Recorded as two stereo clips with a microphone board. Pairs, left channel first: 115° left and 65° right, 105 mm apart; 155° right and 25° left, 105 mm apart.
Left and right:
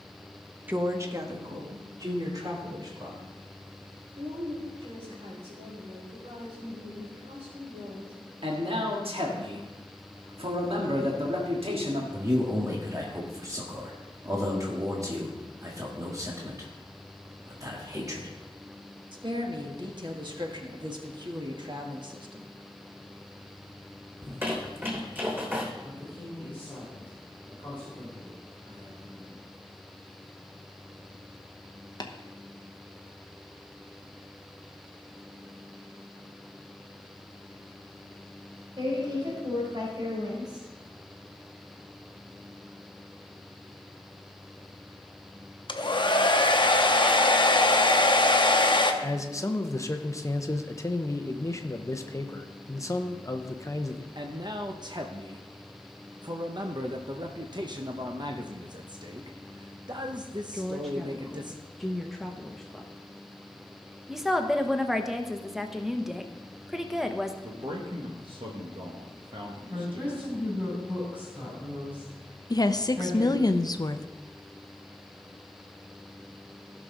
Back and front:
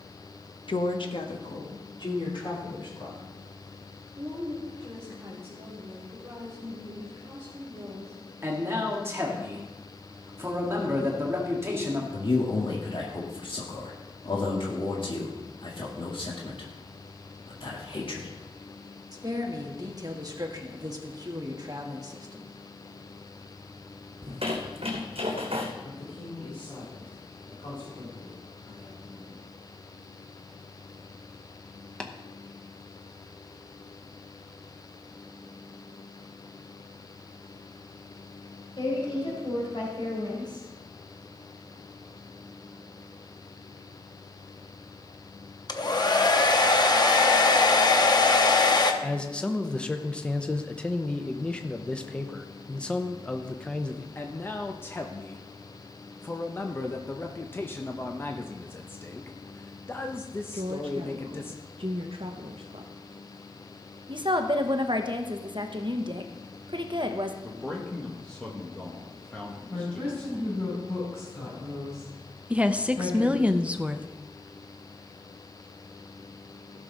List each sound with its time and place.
0.7 s a woman speaking: 135° right, 0.8 m; by 3.3 s 115° right, 4 m
4.2 s a woman speaking: 45° right, 3 m
8.4 s a man speaking: 45° right, 1.6 m
12.1 s a man speaking: 125° right, 1.7 m
19.1 s a woman speaking: 30° right, 1.5 m
24.2 s a squeak: 5° left, 3 m
25.8 s a woman speaking: 175° right, 4.5 m
32.0 s tapping: 125° left, 0.9 m
38.8 s a woman speaking: 115° right, 3.5 m
45.7 s a hair dryer: 155° left, 0.8 m
49.0 s a man speaking: 130° left, 0.8 m
54.1 s a man speaking: 95° right, 0.7 m
60.5 s a woman speaking: 25° left, 0.8 m
64.1 s a woman speaking: 15° left, 0.9 m
67.4 s a man speaking: 80° right, 1.5 m
69.7 s a woman speaking: 140° right, 6 m
72.5 s a woman speaking: 95° left, 0.6 m